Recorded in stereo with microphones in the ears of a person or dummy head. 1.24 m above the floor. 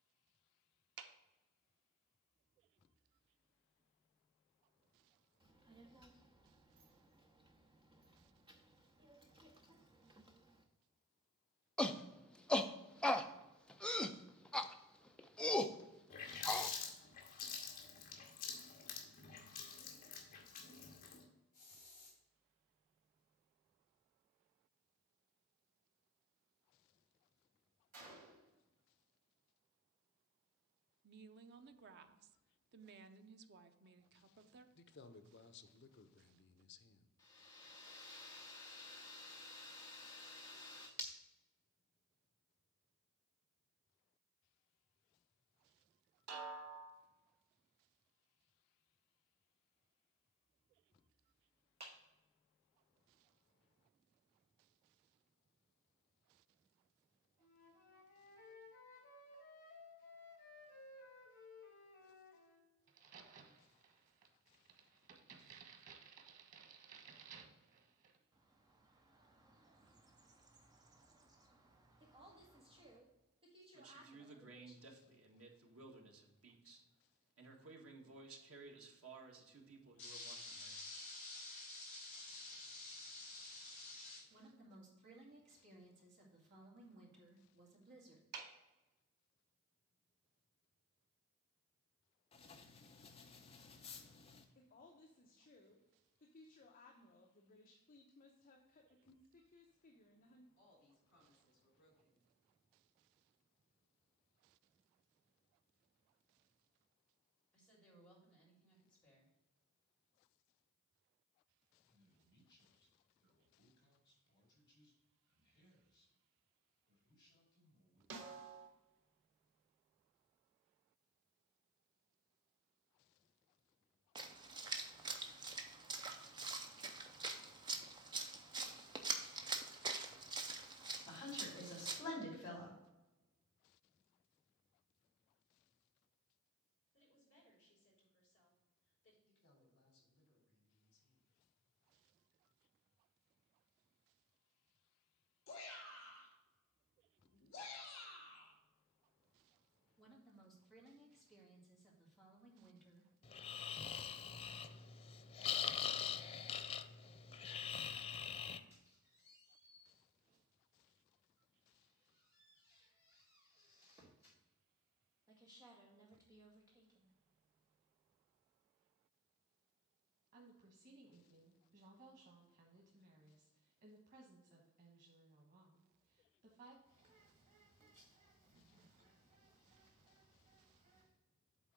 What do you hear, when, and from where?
1.0 s a clap: 75° right (ahead or behind), 1.0 m
5.4 s a child speaking: 20° right (ahead or behind), 0.9 m
11.8 s a shout: 5° left (ahead or behind), 0.5 m
16.1 s a running tap: 45° left (ahead or behind), 1.1 m
21.5 s a hiss: 25° left (ahead or behind), 3 m
27.9 s a gunshot: 50° right (ahead or behind), 3 m
31.0 s a woman speaking: 55° right (ahead or behind), 0.7 m
34.8 s a man speaking: 60° left (ahead or behind), 0.7 m
37.2 s a hair dryer: 20° left (ahead or behind), 0.9 m
41.0 s breaking glass: 15° right (ahead or behind), 0.8 m
46.3 s a snare drum: 70° right (ahead or behind), 3.5 m
51.8 s a clap: 30° right (ahead or behind), 1.5 m
57.4 s a flute: 50° left (ahead or behind), 4.5 m
62.9 s a crack: 45° right (ahead or behind), 1.3 m
68.3 s a bird: 20° right (ahead or behind), 0.8 m
72.0 s a woman speaking: 30° right (ahead or behind), 1.5 m
73.7 s a man speaking: 80° right, 1.6 m
80.0 s frying: 40° left (ahead or behind), 3.5 m
84.3 s a woman speaking: 60° right (ahead or behind), 2.5 m
88.3 s a clap: 85° right, 3.5 m
92.3 s writing: 35° left (ahead or behind), 0.6 m
94.5 s a woman speaking: 45° left (ahead or behind), 0.8 m
100.6 s a woman speaking: 65° left (ahead or behind), 3.5 m
107.5 s a woman speaking: 5° left (ahead or behind), 3 m
111.9 s a man speaking: 30° left (ahead or behind), 4.5 m
118.1 s a snare drum: 75° right (ahead or behind), 1.4 m
124.2 s a splash: 20° right (ahead or behind), 0.7 m
131.1 s a woman speaking: 20° left (ahead or behind), 4 m
136.9 s a woman speaking: 40° left (ahead or behind), 4.5 m
139.2 s a man speaking: 60° left (ahead or behind), 4 m
145.5 s a shout: 75° left (ahead or behind), 2 m
150.0 s a woman speaking: centre (ahead or behind), 2.0 m
153.2 s snoring: 30° left (ahead or behind), 0.5 m
158.7 s a squeak: 10° right (ahead or behind), 2.5 m
165.3 s a woman speaking: 20° right (ahead or behind), 2 m
170.3 s a woman speaking: 50° right (ahead or behind), 1.3 m
176.8 s a bird: 35° right (ahead or behind), 1.7 m